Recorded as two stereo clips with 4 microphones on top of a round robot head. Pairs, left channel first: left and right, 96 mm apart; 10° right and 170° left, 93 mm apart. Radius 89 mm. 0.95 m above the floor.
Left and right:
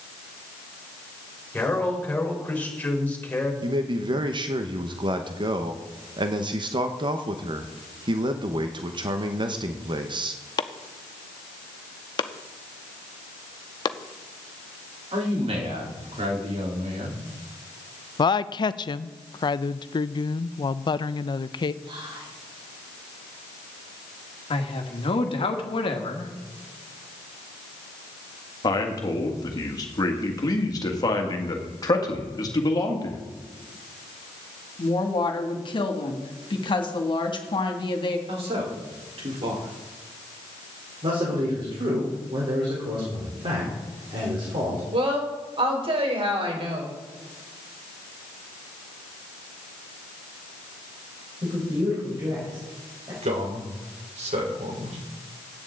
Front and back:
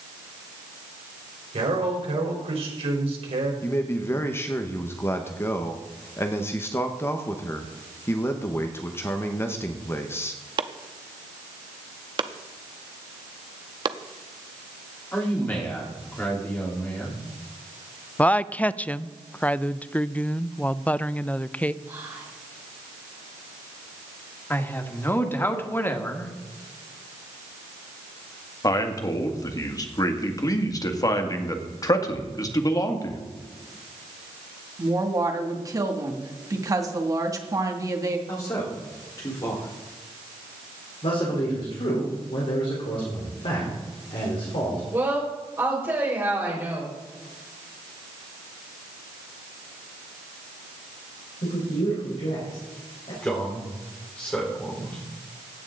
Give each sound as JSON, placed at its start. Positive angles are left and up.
{"t": 1.5, "sound": "a man speaking", "azimuth_deg": 165, "distance_m": 4.0}
{"t": 3.6, "sound": "a man speaking", "azimuth_deg": -70, "distance_m": 1.0}
{"t": 10.6, "sound": "chopping", "azimuth_deg": 135, "distance_m": 0.6}
{"t": 15.1, "sound": "a man speaking", "azimuth_deg": -80, "distance_m": 3.5}
{"t": 18.2, "sound": "a woman speaking", "azimuth_deg": 65, "distance_m": 0.5}
{"t": 21.8, "sound": "whispering", "azimuth_deg": -125, "distance_m": 4.0}
{"t": 24.5, "sound": "a man speaking", "azimuth_deg": 60, "distance_m": 1.6}
{"t": 28.6, "sound": "a man speaking", "azimuth_deg": 40, "distance_m": 1.9}
{"t": 34.8, "sound": "a woman speaking", "azimuth_deg": 120, "distance_m": 2.0}
{"t": 38.3, "sound": "a man speaking", "azimuth_deg": -65, "distance_m": 4.0}
{"t": 41.0, "sound": "a man speaking", "azimuth_deg": -45, "distance_m": 3.5}
{"t": 44.9, "sound": "a woman speaking", "azimuth_deg": -115, "distance_m": 4.0}
{"t": 51.4, "sound": "a woman speaking", "azimuth_deg": -30, "distance_m": 4.5}
{"t": 53.2, "sound": "a man speaking", "azimuth_deg": -85, "distance_m": 4.0}